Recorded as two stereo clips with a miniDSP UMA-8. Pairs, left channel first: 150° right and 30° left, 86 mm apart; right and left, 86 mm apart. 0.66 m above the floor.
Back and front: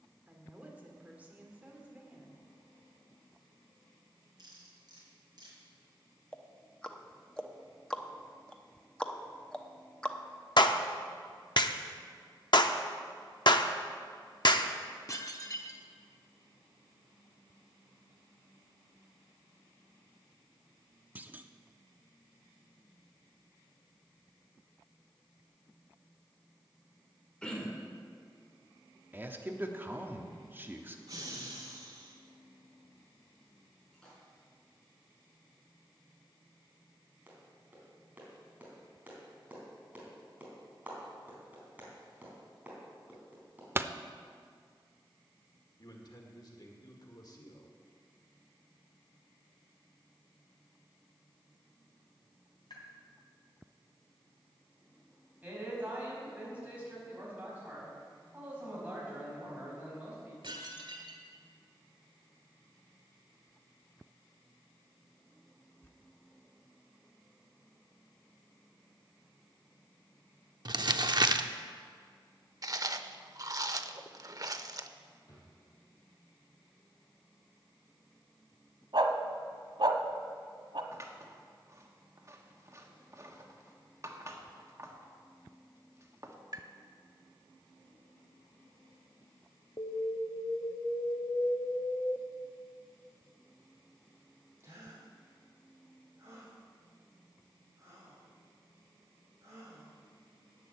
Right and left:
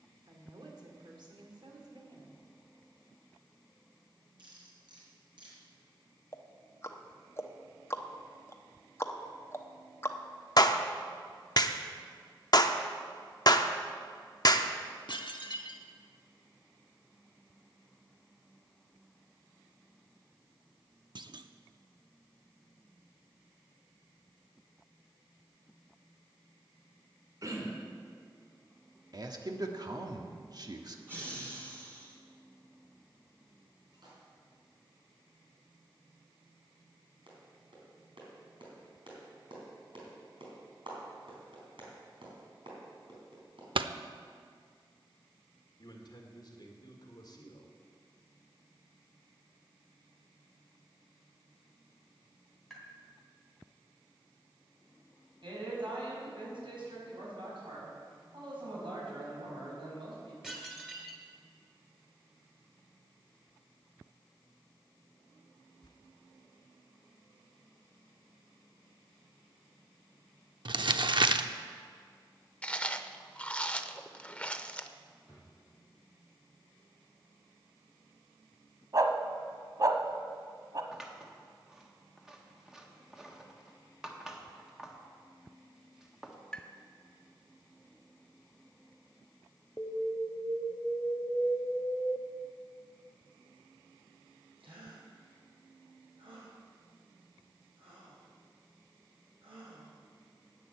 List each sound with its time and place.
0.3 s a woman speaking: 100° left, 2.5 m
4.4 s cutlery clinking: 70° left, 6 m
6.3 s ticking: 80° right, 0.8 m
10.6 s a clap: 125° right, 0.7 m
15.1 s dishes clattering: 105° right, 0.9 m
21.1 s a clunk: 95° left, 0.6 m
27.4 s throat clearing: 130° left, 2 m
29.1 s a man speaking: 90° left, 1.2 m
31.1 s laughter: 30° left, 1.5 m
33.9 s a splash: 125° left, 5.5 m
37.3 s a clap: 100° left, 3.5 m
43.8 s a pop: 90° left, 0.5 m
45.8 s a man speaking: 120° right, 2 m
52.7 s tapping: 175° right, 2.5 m
55.4 s a man speaking: 100° left, 5 m
60.4 s dishes clattering: 5° left, 1.8 m
65.8 s tearing paper: 90° right, 1.3 m
70.7 s crumpling: 65° left, 0.6 m
72.6 s chewing: 15° right, 0.6 m
75.3 s a drawer: 165° left, 5 m
78.9 s a dog barking: 45° left, 1.0 m
80.9 s scissors: 10° left, 1.4 m
86.5 s tapping: 10° right, 1.1 m
89.8 s an alarm: 150° right, 0.8 m
94.6 s a gasp: 90° left, 5.5 m